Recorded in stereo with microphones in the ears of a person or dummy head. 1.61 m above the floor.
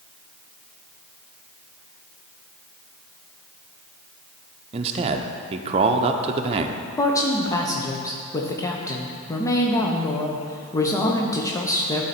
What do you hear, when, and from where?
4.7 s a man speaking: 35° right (ahead or behind), 0.6 m
7.0 s a woman speaking: 20° left (ahead or behind), 0.9 m